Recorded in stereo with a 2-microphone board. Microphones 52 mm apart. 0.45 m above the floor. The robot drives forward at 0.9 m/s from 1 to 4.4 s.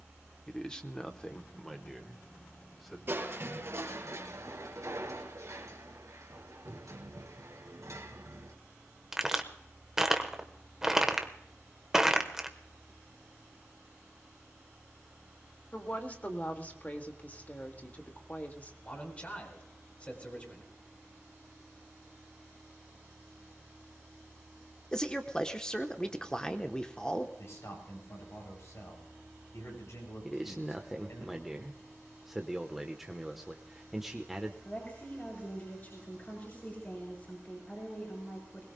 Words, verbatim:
"It is nothing, my dear," said the cat. For what is the loudest praise of posterity to the quietest modern child? Said Sir Richmond. Is it your pleasure, sir, that we decline and we fall? They stopped in front of Otto's cell. He heard the jingle of... It is nothing, my dear, said the old lady tremulously, and she added, Alexei Alexandrovich was unconsciously saying something utterly unlike what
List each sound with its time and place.
0.5 s a man speaking: 15° left (ahead or behind), 0.8 m; by 3.0 s 5° left (ahead or behind), 2 m
3.1 s crushing: 45° right (ahead or behind), 2.5 m; by 8.6 s 75° right (ahead or behind), 2 m
9.1 s a crack: 10° right (ahead or behind), 1.1 m
15.7 s a woman speaking: 30° left (ahead or behind), 1.5 m
18.8 s a man speaking: 25° left (ahead or behind), 4.5 m
24.9 s a man speaking: 15° left (ahead or behind), 0.9 m
27.4 s a man speaking: 60° left (ahead or behind), 7.5 m
30.2 s a man speaking: 5° right (ahead or behind), 1.0 m
34.6 s a woman speaking: 30° left (ahead or behind), 6 m